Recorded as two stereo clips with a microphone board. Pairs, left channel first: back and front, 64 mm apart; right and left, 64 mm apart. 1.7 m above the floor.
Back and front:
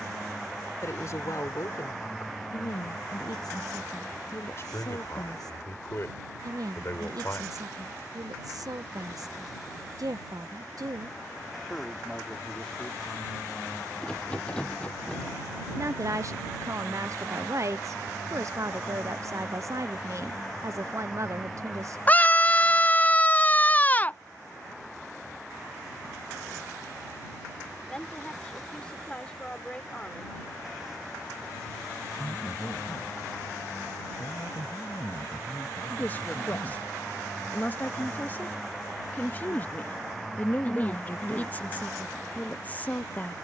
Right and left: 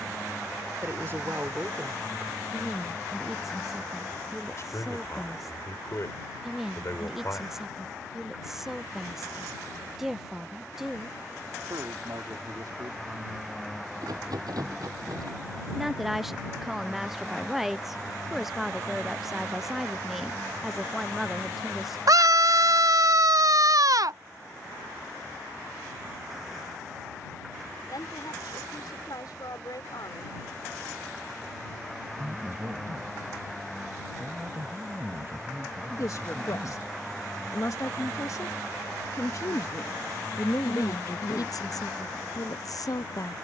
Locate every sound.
0.8 s a woman speaking: 140° left; by 2.4 s 160° left
2.5 s a woman speaking: 175° left
4.6 s a man speaking: 135° right
6.4 s a woman speaking: 5° left
11.7 s a man speaking: 105° left
14.0 s a rattle: 105° left
15.8 s a woman speaking: 5° left
22.1 s a scream: 115° left
27.9 s a woman speaking: 105° right
32.2 s a man speaking: 140° left
35.9 s a woman speaking: 120° right
40.6 s a woman speaking: 115° right